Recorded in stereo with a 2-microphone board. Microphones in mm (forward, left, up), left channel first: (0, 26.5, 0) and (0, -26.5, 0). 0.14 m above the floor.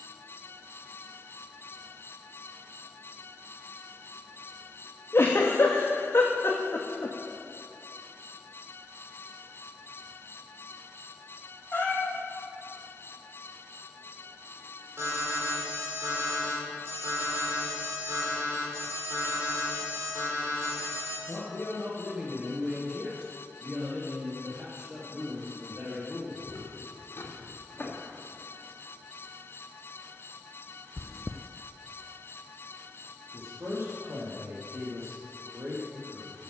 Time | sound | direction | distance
5.1 | a giggle | 45° left (ahead or behind) | 2.5 m
11.7 | a cat meowing | 20° left (ahead or behind) | 2.5 m
15.0 | an alarm | 50° right (ahead or behind) | 5.5 m
21.3 | a man speaking | 15° right (ahead or behind) | 3 m
26.4 | footsteps | 60° left (ahead or behind) | 3 m
31.0 | chewing | 5° left (ahead or behind) | 0.5 m
33.3 | a man speaking | 50° right (ahead or behind) | 5 m